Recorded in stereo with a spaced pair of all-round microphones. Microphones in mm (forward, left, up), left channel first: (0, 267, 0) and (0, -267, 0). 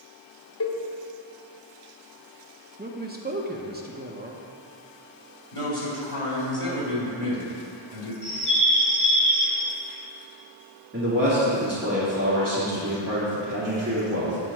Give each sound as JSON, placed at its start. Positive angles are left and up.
{"t": 0.6, "sound": "a cowbell", "side_deg": 45, "distance_m": 1.1}
{"t": 2.8, "sound": "a man speaking", "side_deg": -20, "distance_m": 0.6}
{"t": 5.5, "sound": "a man speaking", "side_deg": 70, "distance_m": 2.5}
{"t": 8.2, "sound": "a bird", "side_deg": 70, "distance_m": 1.5}
{"t": 10.9, "sound": "a man speaking", "side_deg": -25, "distance_m": 1.9}